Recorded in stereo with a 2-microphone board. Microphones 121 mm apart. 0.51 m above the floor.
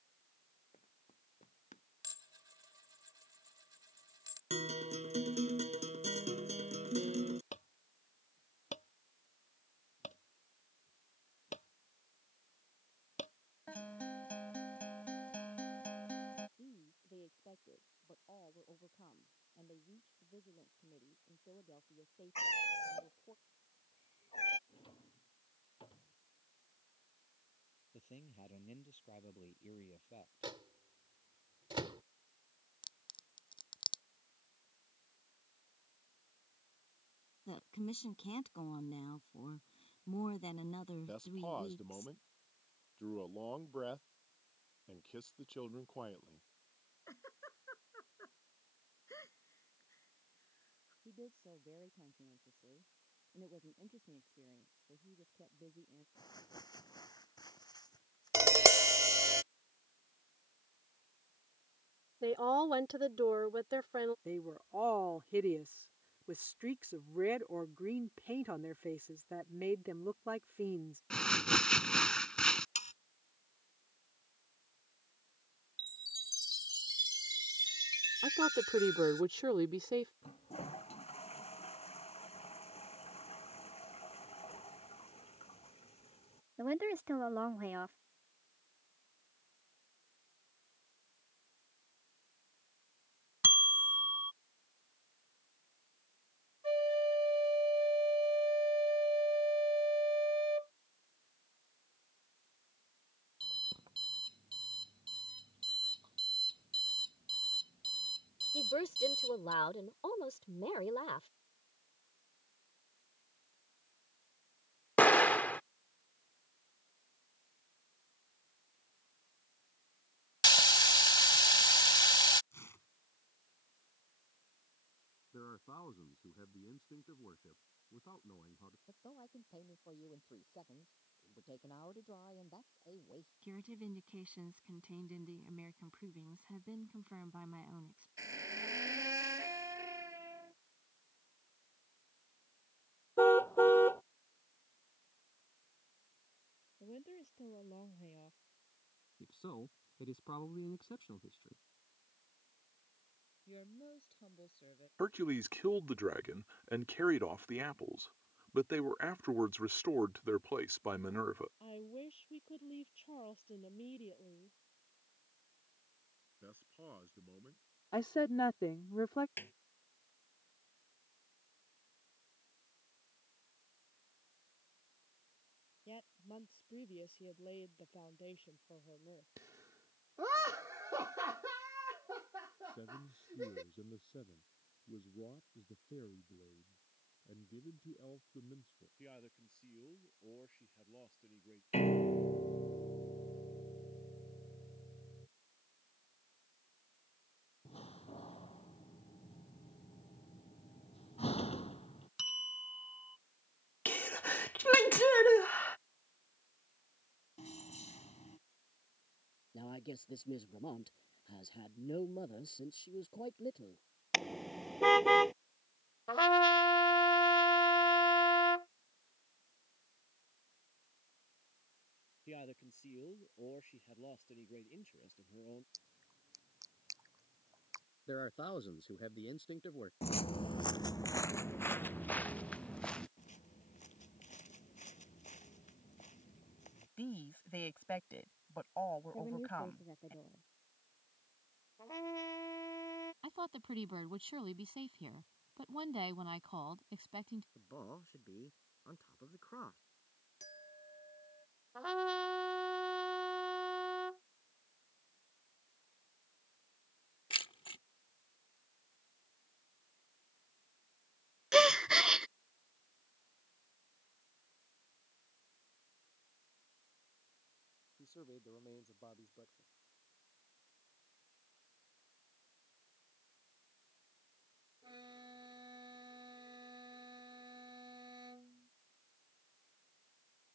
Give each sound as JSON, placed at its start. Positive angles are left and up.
{"t": 0.7, "sound": "running footsteps", "side_deg": 85}
{"t": 2.0, "sound": "dishes clattering", "side_deg": -35}
{"t": 4.5, "sound": "a guitar", "side_deg": -70}
{"t": 7.5, "sound": "a clunk", "side_deg": 85}
{"t": 13.7, "sound": "a guitar", "side_deg": 10}
{"t": 16.6, "sound": "a woman speaking", "side_deg": 50}
{"t": 22.4, "sound": "a cat meowing", "side_deg": 60}
{"t": 24.7, "sound": "a drawer", "side_deg": 45}
{"t": 27.9, "sound": "a man speaking", "side_deg": 85}
{"t": 30.4, "sound": "a microwave", "side_deg": -40}
{"t": 32.8, "sound": "a crack", "side_deg": 40}
{"t": 37.5, "sound": "a woman speaking", "side_deg": 55}
{"t": 41.1, "sound": "a man speaking", "side_deg": 5}
{"t": 47.1, "sound": "a giggle", "side_deg": 25}
{"t": 51.0, "sound": "a woman speaking", "side_deg": -20}
{"t": 56.1, "sound": "crumpling", "side_deg": 35}
{"t": 58.3, "sound": "tapping", "side_deg": -25}
{"t": 62.2, "sound": "a woman speaking", "side_deg": -40}
{"t": 64.2, "sound": "a woman speaking", "side_deg": -15}
{"t": 71.1, "sound": "crumpling", "side_deg": 5}
{"t": 72.8, "sound": "sawing", "side_deg": 75}
{"t": 75.8, "sound": "a chime", "side_deg": -35}
{"t": 78.2, "sound": "a woman speaking", "side_deg": -40}
{"t": 80.2, "sound": "a toilet flushing", "side_deg": 60}
{"t": 86.6, "sound": "a woman speaking", "side_deg": -20}
{"t": 93.4, "sound": "a bell", "side_deg": -20}
{"t": 96.6, "sound": "a flute", "side_deg": -55}
{"t": 103.4, "sound": "an alarm clock", "side_deg": -40}
{"t": 108.5, "sound": "a woman speaking", "side_deg": 55}
{"t": 115.0, "sound": "an explosion", "side_deg": 15}
{"t": 120.4, "sound": "frying", "side_deg": 40}
{"t": 122.5, "sound": "tearing paper", "side_deg": 20}
{"t": 125.3, "sound": "a man speaking", "side_deg": 35}
{"t": 128.9, "sound": "a man speaking", "side_deg": 40}
{"t": 133.4, "sound": "a woman speaking", "side_deg": -10}
{"t": 138.2, "sound": "a squeak", "side_deg": -30}
{"t": 143.2, "sound": "a car horn", "side_deg": 20}
{"t": 146.8, "sound": "a woman speaking", "side_deg": 75}
{"t": 149.2, "sound": "a man speaking", "side_deg": 45}
{"t": 153.5, "sound": "a woman speaking", "side_deg": 50}
{"t": 155.0, "sound": "a man speaking", "side_deg": -20}
{"t": 161.6, "sound": "a woman speaking", "side_deg": 50}
{"t": 166.4, "sound": "a man speaking", "side_deg": -15}
{"t": 167.9, "sound": "a woman speaking", "side_deg": 35}
{"t": 169.4, "sound": "a snare drum", "side_deg": 15}
{"t": 175.9, "sound": "a woman speaking", "side_deg": 50}
{"t": 179.4, "sound": "laughter", "side_deg": -25}
{"t": 182.6, "sound": "a man speaking", "side_deg": 45}
{"t": 189.0, "sound": "a man speaking", "side_deg": 5}
{"t": 191.7, "sound": "a piano", "side_deg": 65}
{"t": 197.7, "sound": "a door slam", "side_deg": 60}
{"t": 202.2, "sound": "a bell", "side_deg": -5}
{"t": 203.8, "sound": "a sneeze", "side_deg": 15}
{"t": 207.4, "sound": "keys jangling", "side_deg": 70}
{"t": 209.5, "sound": "a man speaking", "side_deg": 40}
{"t": 214.1, "sound": "a car horn", "side_deg": 0}
{"t": 216.1, "sound": "a trumpet", "side_deg": 40}
{"t": 222.3, "sound": "a man speaking", "side_deg": 85}
{"t": 225.7, "sound": "a splash", "side_deg": -30}
{"t": 228.1, "sound": "a man speaking", "side_deg": 45}
{"t": 230.0, "sound": "footsteps", "side_deg": 60}
{"t": 233.2, "sound": "footsteps", "side_deg": 85}
{"t": 237.0, "sound": "a woman speaking", "side_deg": 15}
{"t": 239.1, "sound": "a woman speaking", "side_deg": 25}
{"t": 241.8, "sound": "a trumpet", "side_deg": 30}
{"t": 243.2, "sound": "a woman speaking", "side_deg": -50}
{"t": 247.6, "sound": "a man speaking", "side_deg": 25}
{"t": 250.4, "sound": "a clink", "side_deg": 90}
{"t": 251.8, "sound": "a trumpet", "side_deg": -10}
{"t": 257.3, "sound": "keys jangling", "side_deg": 45}
{"t": 261.5, "sound": "a gasp", "side_deg": -5}
{"t": 268.0, "sound": "a man speaking", "side_deg": 30}
{"t": 274.8, "sound": "a violin", "side_deg": -40}